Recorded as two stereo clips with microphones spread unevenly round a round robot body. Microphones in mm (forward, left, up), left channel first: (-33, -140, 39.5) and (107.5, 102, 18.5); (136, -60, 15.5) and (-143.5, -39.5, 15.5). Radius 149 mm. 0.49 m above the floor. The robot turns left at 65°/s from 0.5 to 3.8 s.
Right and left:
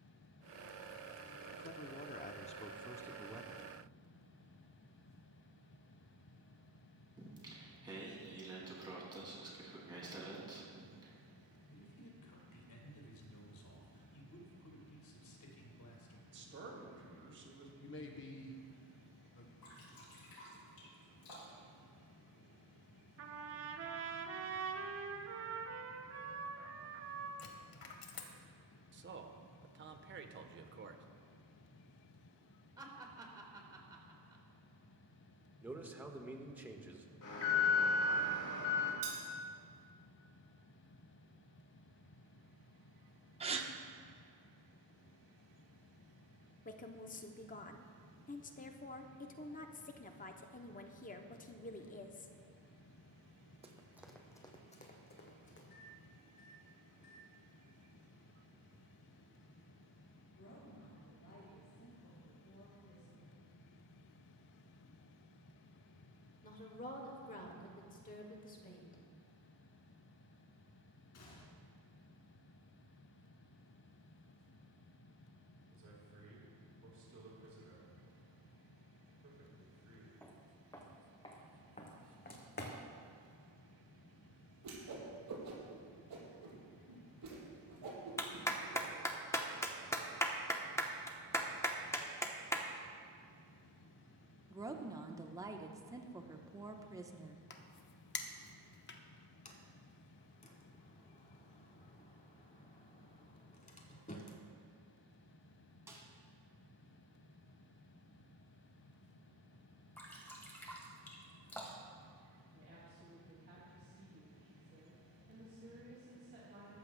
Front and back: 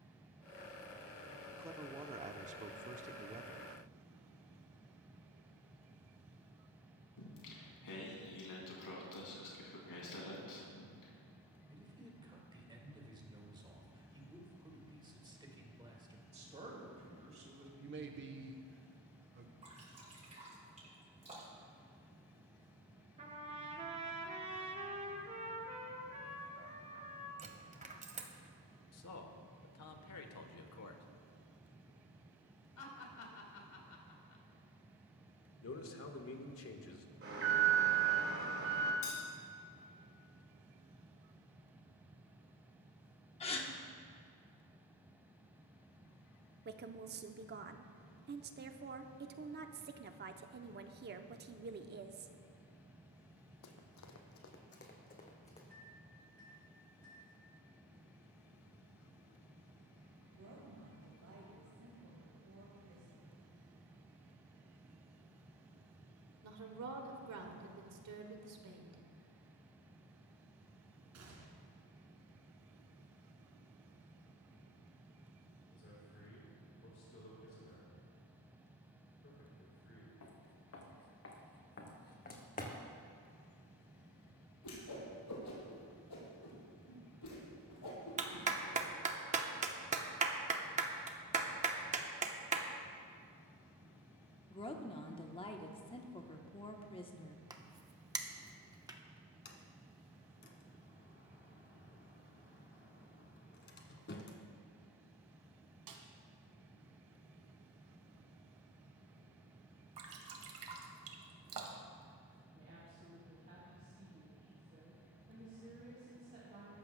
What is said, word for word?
Clever Water Adder spoke first of the weather. Hej, jag gillar inte att prata så jag ska sjunga istället. If he had cut the end of his nose off, he would have put a piece of sticking plastic. Start working so that you may be a So, what Tom Perry told you at court. Notice how the meaning changes. Wickham will soon be gone, and therefore it will not signify to anyone here what he really is. Not a rod of ground had been stirred with the spade. Is that free or still a prisoner? Perfectly free. Grognon, delighted, sent for her poor prisoner.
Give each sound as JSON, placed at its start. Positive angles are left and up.
{"t": 1.5, "sound": "a man speaking", "azimuth_deg": -105, "distance_m": 0.7}
{"t": 7.2, "sound": "singing", "azimuth_deg": -15, "distance_m": 3.0}
{"t": 11.7, "sound": "a man speaking", "azimuth_deg": -110, "distance_m": 3.0}
{"t": 16.3, "sound": "a man speaking", "azimuth_deg": 110, "distance_m": 2.0}
{"t": 17.8, "sound": "a man speaking", "azimuth_deg": -155, "distance_m": 1.0}
{"t": 19.6, "sound": "dripping", "azimuth_deg": -115, "distance_m": 5.5}
{"t": 23.2, "sound": "a trumpet", "azimuth_deg": 105, "distance_m": 1.0}
{"t": 27.4, "sound": "a dropped coin", "azimuth_deg": -120, "distance_m": 1.4}
{"t": 28.9, "sound": "a man speaking", "azimuth_deg": 20, "distance_m": 1.2}
{"t": 32.8, "sound": "laughter", "azimuth_deg": -15, "distance_m": 3.5}
{"t": 35.6, "sound": "a man speaking", "azimuth_deg": -20, "distance_m": 1.4}
{"t": 37.2, "sound": "an alarm", "azimuth_deg": -150, "distance_m": 2.5}
{"t": 39.0, "sound": "cutlery clinking", "azimuth_deg": 45, "distance_m": 4.0}
{"t": 43.4, "sound": "a gasp", "azimuth_deg": 35, "distance_m": 1.0}
{"t": 46.6, "sound": "a woman speaking", "azimuth_deg": -170, "distance_m": 0.8}
{"t": 53.6, "sound": "running footsteps", "azimuth_deg": -10, "distance_m": 1.6}
{"t": 55.7, "sound": "a microwave", "azimuth_deg": -125, "distance_m": 4.0}
{"t": 60.3, "sound": "a woman speaking", "azimuth_deg": -165, "distance_m": 3.0}
{"t": 66.4, "sound": "a woman speaking", "azimuth_deg": 180, "distance_m": 1.8}
{"t": 71.1, "sound": "a gunshot", "azimuth_deg": -150, "distance_m": 2.5}
{"t": 75.7, "sound": "a man speaking", "azimuth_deg": 45, "distance_m": 3.5}
{"t": 80.2, "sound": "footsteps", "azimuth_deg": -35, "distance_m": 2.5}
{"t": 84.6, "sound": "a whoosh", "azimuth_deg": 35, "distance_m": 4.0}
{"t": 88.2, "sound": "a clap", "azimuth_deg": 160, "distance_m": 0.9}
{"t": 94.5, "sound": "a woman speaking", "azimuth_deg": 20, "distance_m": 0.9}
{"t": 97.5, "sound": "a crack", "azimuth_deg": -120, "distance_m": 1.0}
{"t": 99.5, "sound": "a sliding door", "azimuth_deg": -55, "distance_m": 1.7}
{"t": 105.9, "sound": "a snare drum", "azimuth_deg": 140, "distance_m": 1.6}
{"t": 110.0, "sound": "dripping", "azimuth_deg": 155, "distance_m": 1.6}
{"t": 112.5, "sound": "a woman speaking", "azimuth_deg": 115, "distance_m": 2.5}